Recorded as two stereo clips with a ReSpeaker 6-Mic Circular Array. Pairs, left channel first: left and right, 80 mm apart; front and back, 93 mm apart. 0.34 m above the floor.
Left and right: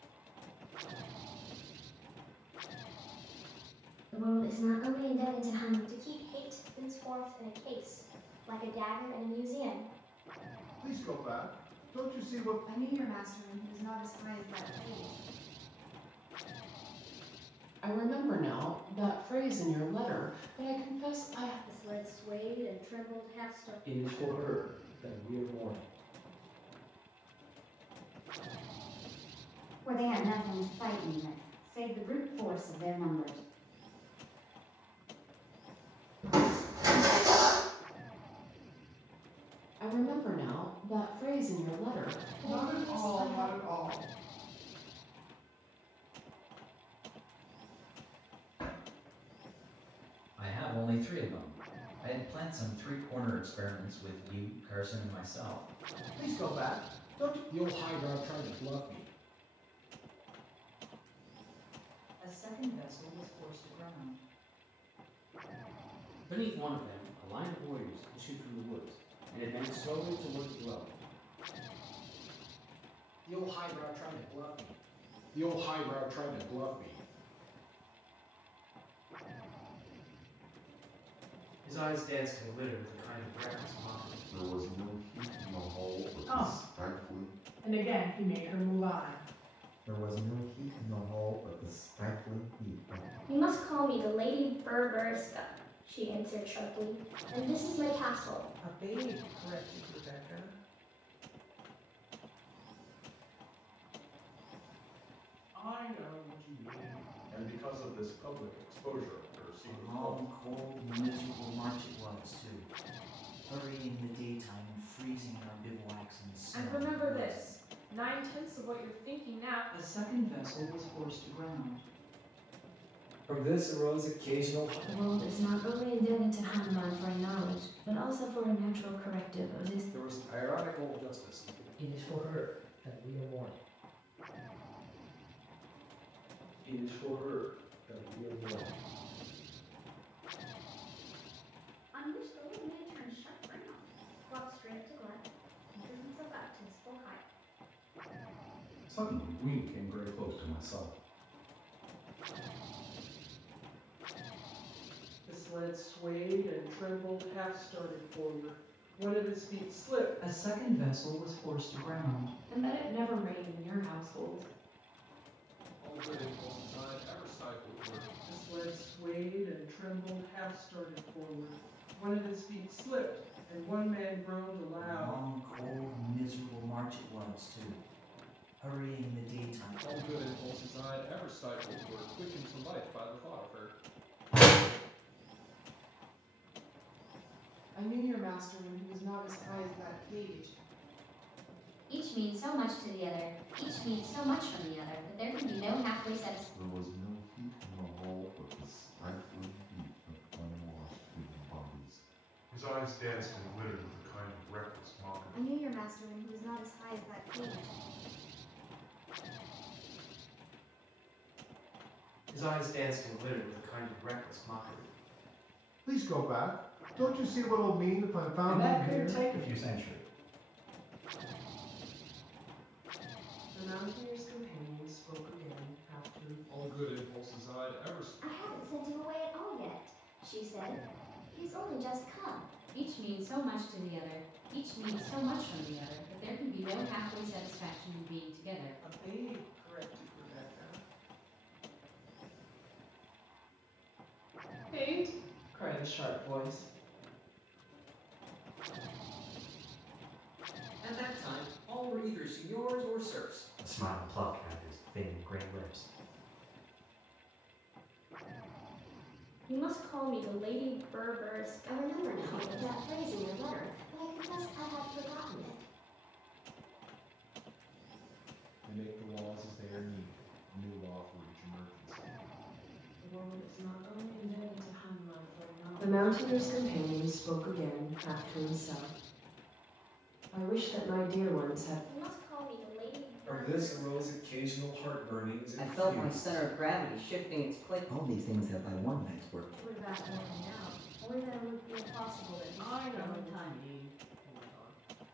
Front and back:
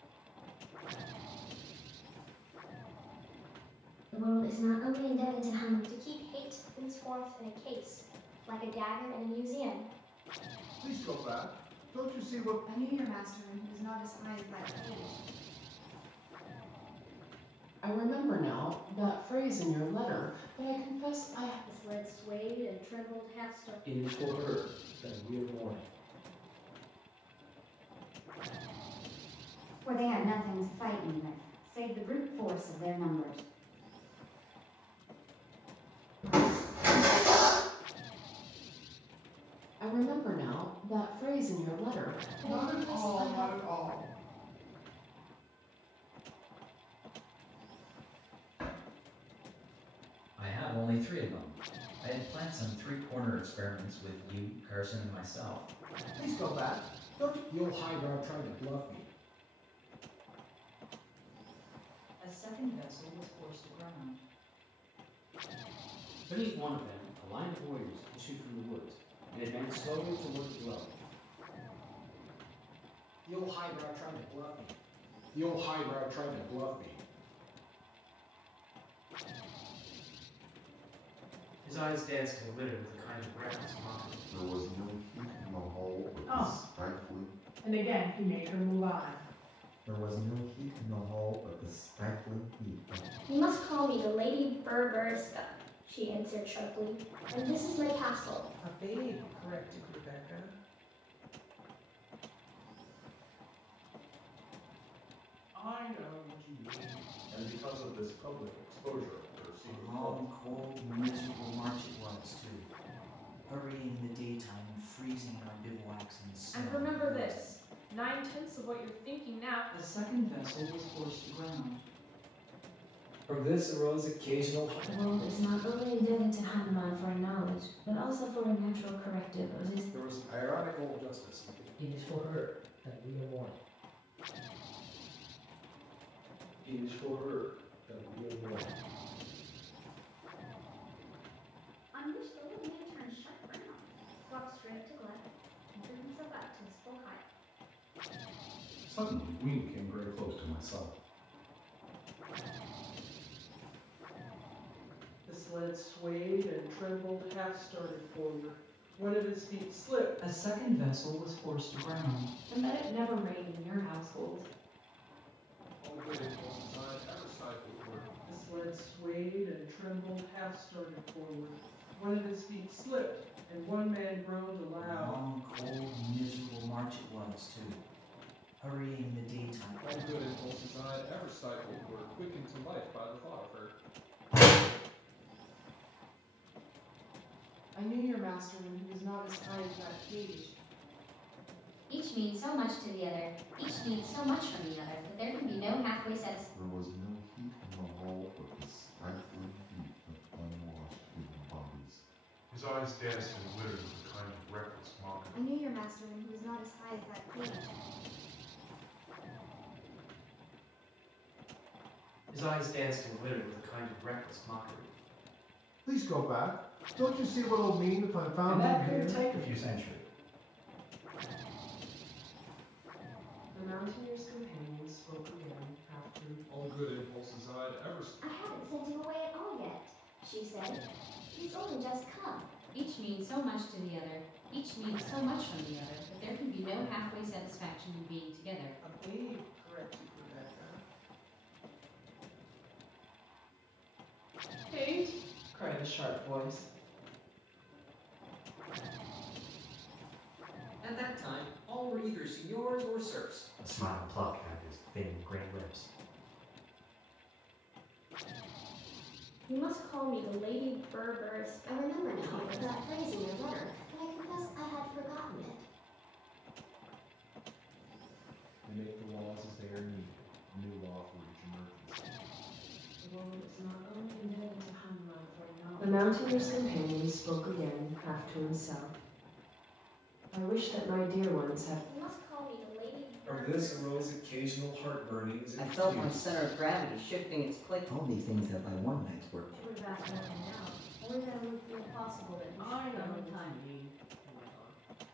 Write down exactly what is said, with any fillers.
Well, it's not opening day in time. To keep hate in sports in a case, like a dagger in a museum. Please go back. Don't you see what? I mean, your mastery is not as high as that page. I remember now that phrase in your letter, but I confess I. The sled swayed and trembled, half stuck. It is for her that we are mourning. For they had nothing to fight me with, save the brute force of their numbers. I remember now that phrase in your letter. Not at all, not at all. I have only three of them. I had planned some three-corner experiments with you, Carson, and myself. Please go back. Don't you? The old high guard tried to bluff me. A second vessel was forced aground. Beneath one of them, a line of warriors issued from the woods and advanced slowly toward the dwelling. The old high guard tried to bluff me. The old high guard tried to bluff me. His eyes danced and glittered with a kind of reckless mockery. There was no heat in the hall, but oh. the stifling... And again, he made her move on. There was no heat in the hall, but the stifling heat of... You must call me the Lady Berberska, she answered sharply. And this is my castle. A babe, corrected Rebecca. I know what you mean. And because of this public exposure of her secret... A long, cold, miserable march it was, too. Hurrying in the daytime and freezing in our bivouacs in the snow. And remember this, nine-tenths of what you're thinking now... A second vessel was forced aground. From this arose occasional... The world is not only indebted to Hanuman for a knowledge, but also for a natural corrective of this... There was an ironical justice. It is for her that we are mourning. It is for her that we are mourning. On which the little man turned sharp round, walked straight up to Gluck, and drew himself up to his full height. Suddenly, Green came very close to my side. The sled swayed and trembled, half started forward. One of his feet slipped. A second vessel was forced aground. And that it never rained in your household. All the good impulses I had ever stifled were... The sled swayed and trembled, half started forward. One of his feet slipped, and one man groaned aloud. A long, cold, miserable march it was, too. Hurrying in the daytime. All the good impulses I had ever stifled were quickened to life by the thought of her. I knew your master when he was not as high as that page. Each means so much to the other, each needs so much from the other, that there can be no halfway satisfaction. There was no heat in the hall, but the stifling heat of unwashed human bodies. His eyes danced and glittered with a kind of reckless mockery. I knew your master when he was not as high as that page. His eyes danced and glittered with a kind of reckless mockery. Please go back. Don't you see what it'll mean if I'm found in here? And that could take a few centuries. The mountaineer's companion spoke again, half through. All the good impulses I'd ever... I haven't sent him away at all yet, she said. He's only just come. Each means so much to the other, each needs so much from the other, that there can be no halfway satisfaction in being together. A babe, corrected Rebecca. Kate, cried a sharp voice. At that time, all were either signors or serfs. A smile plucked at his thin, gray lips. You must call me the Lady Berberska. I remember now that phrase in your letter, but I confess I had forgotten it. They make the laws as they are needed, a new law for each emergency. The world is not only indebted to Hanuman for knowledge. The mountaineer's companion spoke again, half to himself. I wish that my dear ones had... You must call me the Lady... From this arose occasional heart-burnings and I felt my center of gravity shifting its place. All these things have by one night's work. She would have asked more than now, only that it would be impossible that he should come in time.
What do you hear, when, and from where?
4.1 s a woman speaking: 5° left, 1.4 m; by 5.8 s 110° left, 1.5 m
5.9 s a woman speaking: 100° right, 1.0 m
10.8 s a man speaking: 135° left, 1.1 m
12.7 s a woman speaking: 105° left, 2.0 m
17.8 s a woman speaking: 30° left, 1.3 m
21.7 s a woman speaking: 65° right, 1.0 m
23.9 s a man speaking: 120° right, 1.0 m
29.9 s a woman speaking: 50° left, 1.4 m
36.2 s crushing: 115° right, 0.8 m
39.8 s a woman speaking: 25° left, 1.0 m
42.5 s a woman speaking: 115° right, 1.6 m
48.6 s a drawer: 90° left, 1.5 m
50.4 s a man speaking: 145° right, 1.7 m
56.2 s a man speaking: 35° left, 1.1 m
57.5 s a man speaking: 25° left, 1.0 m
62.2 s a woman speaking: 125° right, 1.2 m
66.3 s a man speaking: 130° right, 1.5 m
73.3 s a man speaking: 155° left, 1.2 m
75.3 s a man speaking: 150° right, 1.0 m
81.7 s a man speaking: 115° right, 1.7 m
84.3 s a man speaking: 175° left, 1.7 m
86.3 s a woman speaking: 145° left, 1.4 m
89.9 s a man speaking: 125° left, 1.3 m
93.3 s a woman speaking: 145° right, 1.0 m
98.6 s a woman speaking: 45° right, 0.9 m
105.5 s a woman speaking: 125° right, 1.8 m
107.3 s a man speaking: 175° left, 1.1 m
109.7 s a man speaking: 80° left, 1.0 m
116.5 s a woman speaking: 80° right, 1.0 m
119.7 s a woman speaking: 30° left, 1.8 m
123.3 s a man speaking: 140° left, 1.2 m
124.9 s a woman speaking: 10° left, 1.3 m
129.9 s a man speaking: 170° right, 0.8 m
131.8 s a man speaking: 5° left, 1.2 m
136.7 s a man speaking: 175° right, 1.1 m
141.9 s a woman speaking: 155° right, 1.2 m
148.9 s a man speaking: 95° left, 2.0 m
155.3 s a woman speaking: 135° right, 1.4 m
160.2 s a woman speaking: 130° left, 1.7 m
162.5 s a woman speaking: 155° right, 1.1 m
165.8 s a man speaking: 75° left, 2.0 m
168.3 s a woman speaking: 155° left, 1.7 m
174.8 s a man speaking: 75° right, 1.1 m
179.8 s a man speaking: 5° left, 0.9 m
184.3 s a door slam: 25° left, 0.6 m
187.8 s a woman speaking: 105° right, 1.2 m
191.9 s a woman speaking: 65° left, 1.8 m
196.5 s a man speaking: 100° left, 1.8 m
202.5 s a man speaking: 85° left, 1.3 m
205.3 s a woman speaking: 35° left, 0.9 m
212.3 s a man speaking: 70° left, 1.6 m
215.9 s a man speaking: 15° right, 1.1 m
218.5 s a man speaking: 130° left, 1.6 m
223.5 s a woman speaking: 15° left, 1.5 m
226.5 s a man speaking: straight behind, 2.0 m
228.2 s a woman speaking: 155° right, 0.9 m
232.7 s a woman speaking: 70° right, 1.1 m
238.8 s a woman speaking: 140° left, 1.4 m
244.7 s a woman speaking: 65° left, 1.2 m
250.8 s a man speaking: 100° right, 1.5 m
253.6 s a man speaking: 50° right, 1.3 m
259.5 s a woman speaking: straight ahead, 0.8 m
261.7 s a woman speaking: 115° right, 0.9 m
268.7 s a man speaking: 5° left, 1.0 m
273.0 s a woman speaking: 35° left, 1.6 m
275.8 s a woman speaking: 170° left, 1.0 m
281.9 s a woman speaking: 160° left, 0.9 m
283.3 s a man speaking: 55° left, 1.7 m
285.6 s a man speaking: 50° left, 1.0 m
287.9 s a man speaking: 40° left, 1.0 m
289.5 s a woman speaking: 10° right, 1.2 m
292.6 s a woman speaking: 5° right, 1.1 m